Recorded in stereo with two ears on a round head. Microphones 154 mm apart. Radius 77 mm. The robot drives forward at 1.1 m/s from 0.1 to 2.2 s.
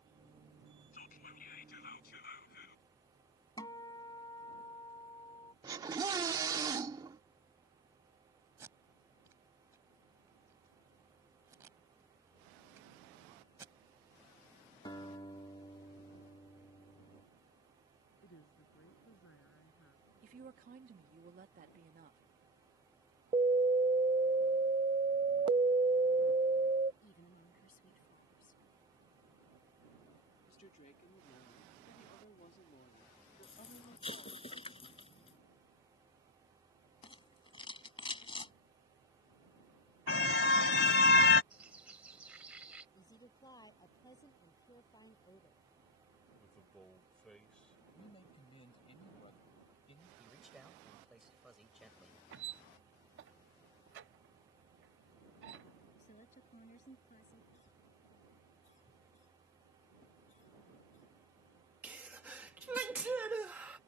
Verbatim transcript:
If you are kind to me, you will let that be enough. Even among her sweet forms. Mister Drake in the room, and the other was a lawyer. The other was Easy to fly, a pleasant and purifying odor. With a bold face. We may commend any brother. He reached out and placed Fuzzy gently. Select your corners and pleasant.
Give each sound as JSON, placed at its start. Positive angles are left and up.
{"t": 0.9, "sound": "whispering", "side_deg": 50}
{"t": 3.6, "sound": "a guitar", "side_deg": 20}
{"t": 5.6, "sound": "a scream", "side_deg": -20}
{"t": 8.6, "sound": "tape being pulled", "side_deg": -15}
{"t": 14.8, "sound": "a guitar", "side_deg": 25}
{"t": 18.2, "sound": "a woman speaking", "side_deg": 85}
{"t": 20.2, "sound": "a woman speaking", "side_deg": -50}
{"t": 23.3, "sound": "an alarm", "side_deg": -25}
{"t": 27.0, "sound": "a woman speaking", "side_deg": 50}
{"t": 30.5, "sound": "a woman speaking", "side_deg": 40}
{"t": 33.4, "sound": "an explosion", "side_deg": 35}
{"t": 37.0, "sound": "a rattle", "side_deg": 30}
{"t": 40.1, "sound": "a car horn", "side_deg": 70}
{"t": 41.5, "sound": "a bird", "side_deg": -10}
{"t": 43.0, "sound": "a woman speaking", "side_deg": 25}
{"t": 46.4, "sound": "a man speaking", "side_deg": 5}
{"t": 47.9, "sound": "a man speaking", "side_deg": 35}
{"t": 50.2, "sound": "a man speaking", "side_deg": -5}
{"t": 52.3, "sound": "a squeak", "side_deg": -75}
{"t": 56.0, "sound": "a woman speaking", "side_deg": 45}
{"t": 57.5, "sound": "a cough", "side_deg": 45}
{"t": 61.8, "sound": "a sneeze", "side_deg": -10}